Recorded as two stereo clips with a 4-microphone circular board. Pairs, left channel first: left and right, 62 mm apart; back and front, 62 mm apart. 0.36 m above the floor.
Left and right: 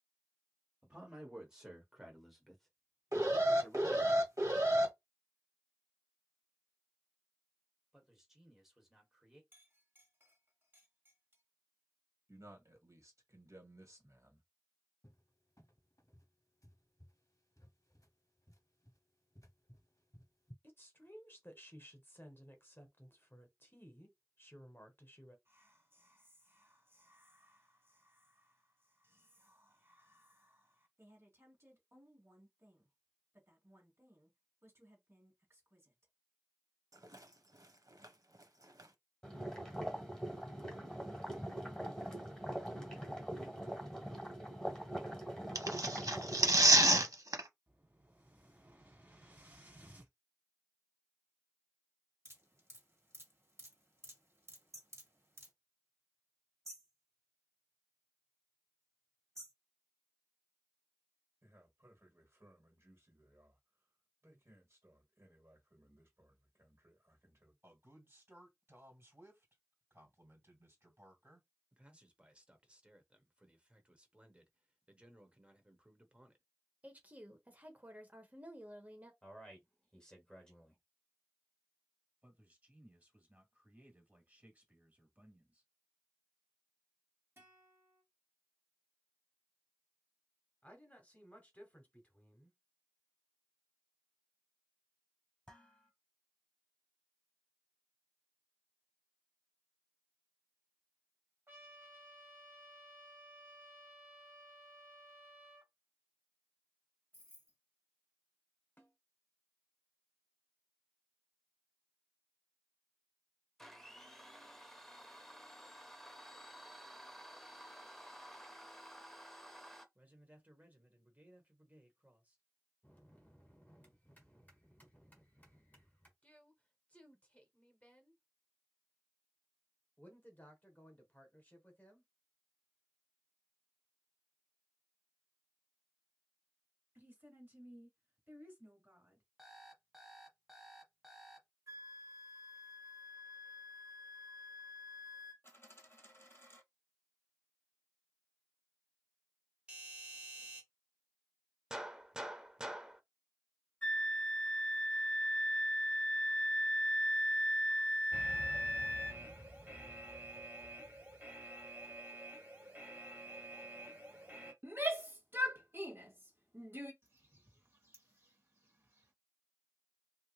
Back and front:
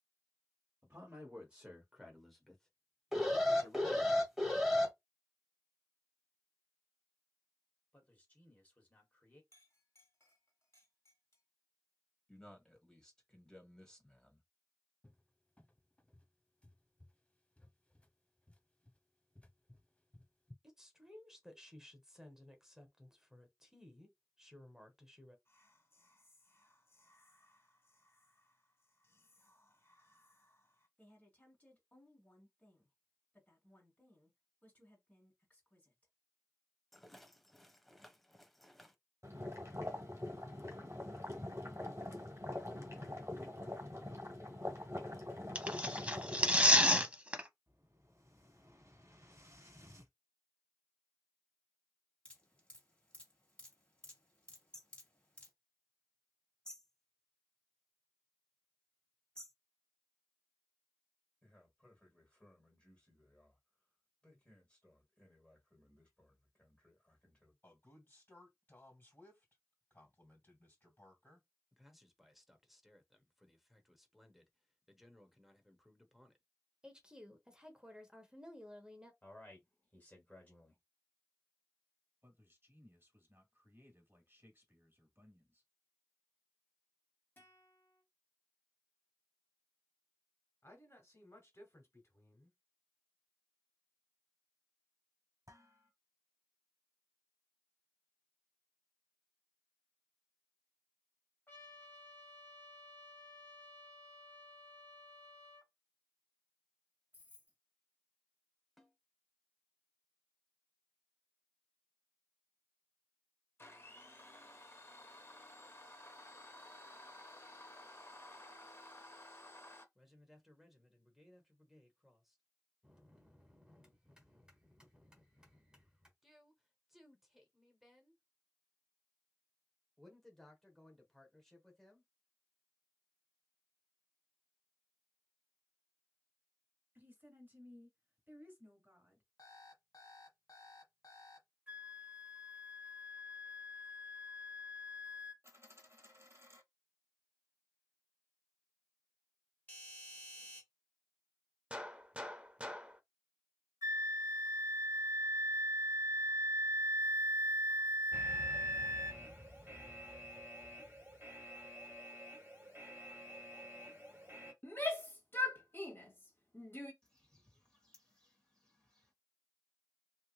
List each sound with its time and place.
0.8 s a man speaking: 35° right, 1.3 m; by 4.1 s 150° left, 1.4 m
3.1 s an alarm: 80° right, 1.6 m
7.9 s a man speaking: 165° right, 1.5 m
9.5 s a clink: 145° right, 1.8 m
12.3 s a man speaking: 105° right, 1.5 m
15.0 s a cupboard door: 115° left, 0.6 m
20.6 s a woman speaking: 80° left, 1.0 m
25.4 s whispering: 135° right, 2 m
31.0 s a woman speaking: 120° right, 2 m
36.9 s a rattle: 90° right, 0.6 m
39.2 s boiling: 10° left, 1.5 m
45.5 s tearing paper: 65° right, 0.6 m
47.7 s an explosion: 30° right, 1.1 m
52.2 s dripping: 115° right, 2 m
54.7 s hammering: 105° right, 1.4 m
61.4 s a man speaking: 115° right, 2.0 m
67.6 s a man speaking: 135° right, 2.5 m
71.7 s a man speaking: 80° right, 0.8 m
76.8 s a woman speaking: 60° right, 1.0 m
79.2 s a man speaking: 150° left, 1.5 m
82.2 s a man speaking: 35° right, 1.7 m
87.4 s a guitar: 130° right, 1.7 m
90.6 s a man speaking: 150° left, 1.5 m
95.5 s dishes clattering: 15° left, 1.4 m
101.5 s a trumpet: 130° right, 2 m
107.1 s keys jangling: 50° right, 1.3 m
108.8 s a snare drum: 95° left, 1.0 m
113.6 s a blender: 170° left, 0.7 m
120.0 s a man speaking: 80° right, 1.1 m
122.8 s a bell: 65° left, 1.2 m
126.2 s a woman speaking: 80° left, 1.0 m
130.0 s a man speaking: 100° left, 1.1 m
136.9 s a woman speaking: 45° right, 2.0 m
139.4 s an alarm clock: 175° right, 0.9 m
141.7 s a flute: 65° right, 1.5 m
145.4 s a dropped coin: 40° left, 0.8 m
149.7 s a doorbell: 140° right, 2.0 m
151.7 s a gunshot: 35° right, 0.5 m
153.8 s a flute: 15° left, 0.6 m
158.1 s an alarm: 40° right, 1.3 m
164.6 s a shout: 135° right, 1.4 m
167.0 s a bird: 110° right, 1.3 m